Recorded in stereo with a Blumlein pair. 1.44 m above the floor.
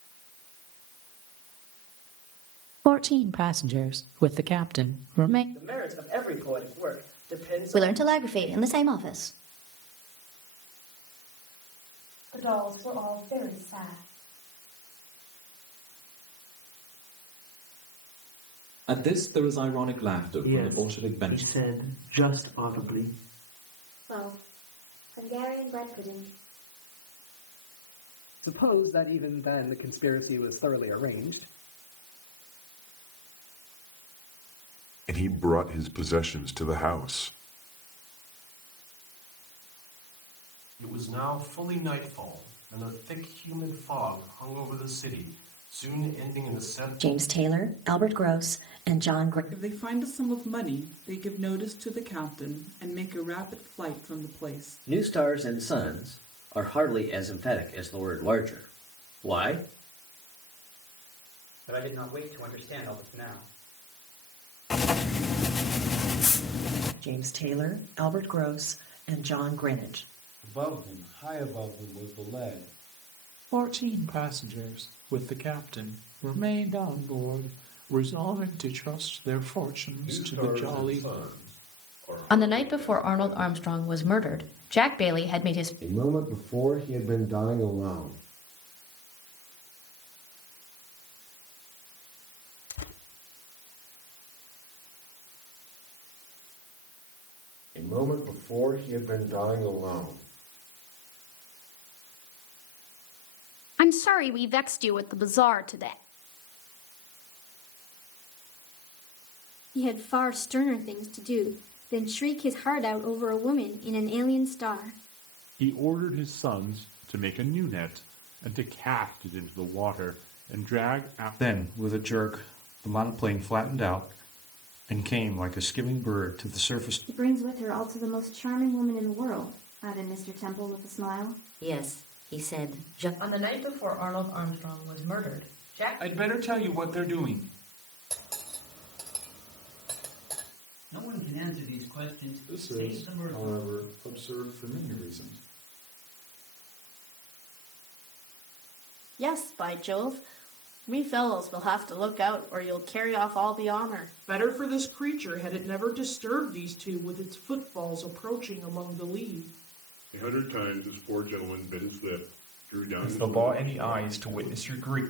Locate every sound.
2.9 s a woman speaking: 35° right, 0.5 m
5.5 s a man speaking: 50° right, 5.5 m
7.7 s a woman speaking: 35° right, 1.3 m
12.3 s a woman speaking: 65° right, 7.5 m
18.9 s a man speaking: 45° right, 2 m
20.4 s a woman speaking: 70° right, 2.5 m
24.1 s a woman speaking: 65° right, 4.5 m
28.4 s a man speaking: 70° left, 0.6 m
35.1 s a man speaking: straight ahead, 1.4 m
40.8 s a man speaking: 55° right, 6 m
47.0 s a woman speaking: 40° right, 1.8 m
49.5 s a woman speaking: 5° right, 3 m
54.9 s a man speaking: 15° right, 1.8 m
61.7 s a man speaking: 65° right, 7 m
64.7 s writing: 20° left, 0.7 m
67.0 s a woman speaking: 50° right, 1.6 m
70.4 s a man speaking: 15° right, 4.5 m
73.5 s a woman speaking: 40° right, 1.5 m
80.0 s a man speaking: 65° right, 6 m
82.3 s a woman speaking: 20° left, 1.4 m
85.8 s a man speaking: 5° right, 4 m
92.7 s tearing paper: 65° left, 0.7 m
97.8 s a man speaking: 50° right, 4.5 m
103.8 s a woman speaking: 50° left, 0.5 m
109.8 s a woman speaking: 20° left, 1.0 m
115.6 s a man speaking: 45° right, 0.6 m
121.4 s a man speaking: 10° left, 1.8 m
127.1 s a woman speaking: 35° right, 2 m
131.6 s a woman speaking: 10° right, 2 m
133.2 s a woman speaking: 70° right, 7.5 m
136.0 s a man speaking: 15° right, 4.5 m
138.1 s cutlery clinking: 15° right, 3 m
140.9 s a man speaking: 70° right, 7.5 m
142.5 s a man speaking: 35° right, 4.5 m
149.2 s a woman speaking: 30° right, 2 m
154.3 s a woman speaking: 10° right, 3.5 m
160.1 s a man speaking: 70° right, 2.5 m
163.0 s a man speaking: 20° right, 4.5 m